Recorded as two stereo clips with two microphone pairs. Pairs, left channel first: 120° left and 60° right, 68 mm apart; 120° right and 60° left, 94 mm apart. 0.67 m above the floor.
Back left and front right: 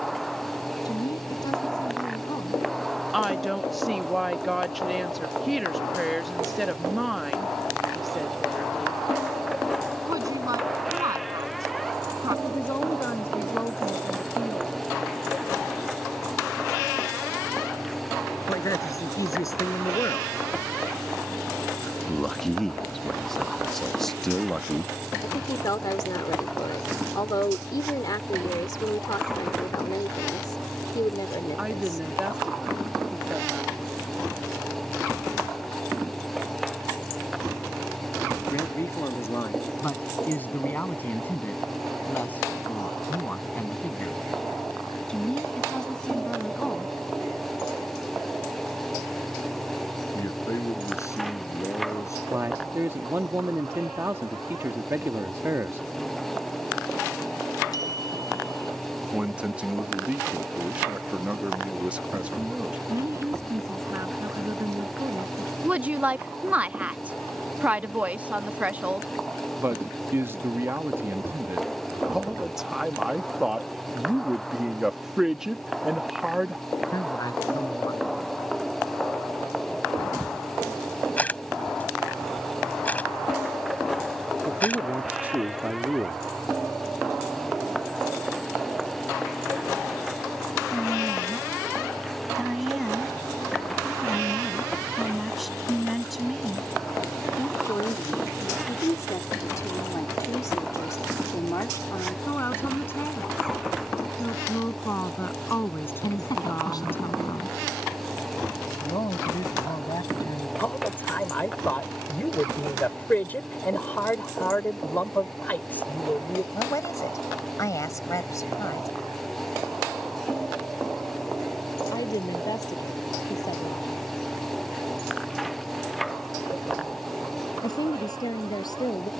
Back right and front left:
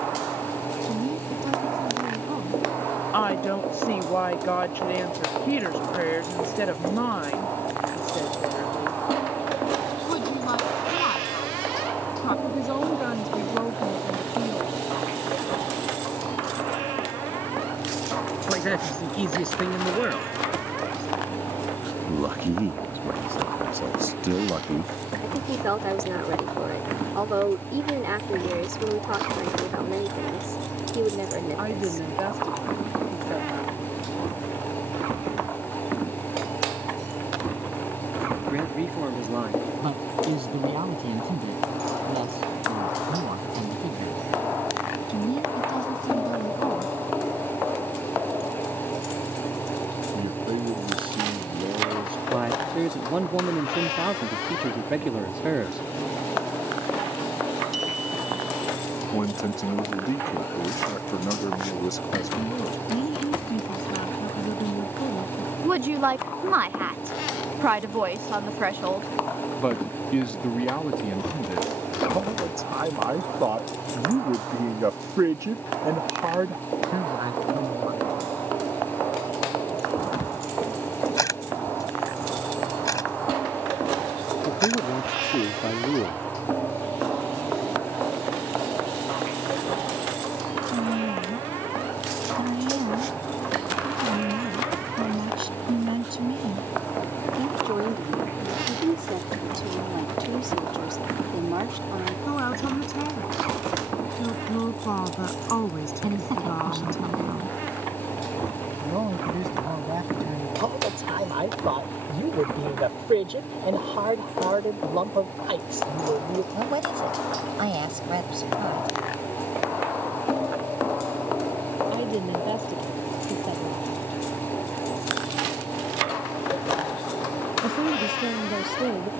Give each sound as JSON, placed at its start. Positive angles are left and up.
{"t": 0.8, "sound": "a woman speaking", "azimuth_deg": 100}
{"t": 3.1, "sound": "a woman speaking", "azimuth_deg": -150}
{"t": 10.0, "sound": "a woman speaking", "azimuth_deg": -90}
{"t": 12.4, "sound": "a woman speaking", "azimuth_deg": 140}
{"t": 18.5, "sound": "a man speaking", "azimuth_deg": 160}
{"t": 22.1, "sound": "a man speaking", "azimuth_deg": 50}
{"t": 25.2, "sound": "a woman speaking", "azimuth_deg": 115}
{"t": 31.6, "sound": "a woman speaking", "azimuth_deg": 10}
{"t": 38.5, "sound": "a man speaking", "azimuth_deg": 125}
{"t": 39.8, "sound": "a man speaking", "azimuth_deg": 55}
{"t": 45.1, "sound": "a woman speaking", "azimuth_deg": -160}
{"t": 50.1, "sound": "a man speaking", "azimuth_deg": 80}
{"t": 52.3, "sound": "a man speaking", "azimuth_deg": -20}
{"t": 57.7, "sound": "a bell", "azimuth_deg": 145}
{"t": 59.1, "sound": "a man speaking", "azimuth_deg": -120}
{"t": 62.9, "sound": "a woman speaking", "azimuth_deg": -105}
{"t": 65.6, "sound": "a woman speaking", "azimuth_deg": -5}
{"t": 69.6, "sound": "a man speaking", "azimuth_deg": -60}
{"t": 72.1, "sound": "a man speaking", "azimuth_deg": 20}
{"t": 76.8, "sound": "a man speaking", "azimuth_deg": 95}
{"t": 80.0, "sound": "a camera shutter", "azimuth_deg": -175}
{"t": 84.5, "sound": "a man speaking", "azimuth_deg": -115}
{"t": 90.7, "sound": "a woman speaking", "azimuth_deg": 30}
{"t": 97.4, "sound": "a woman speaking", "azimuth_deg": 90}
{"t": 102.3, "sound": "a woman speaking", "azimuth_deg": 175}
{"t": 106.0, "sound": "a woman speaking", "azimuth_deg": 100}
{"t": 108.8, "sound": "a man speaking", "azimuth_deg": 105}
{"t": 110.6, "sound": "a man speaking", "azimuth_deg": 60}
{"t": 116.5, "sound": "a woman speaking", "azimuth_deg": 85}
{"t": 121.9, "sound": "a woman speaking", "azimuth_deg": 90}
{"t": 127.6, "sound": "a woman speaking", "azimuth_deg": 100}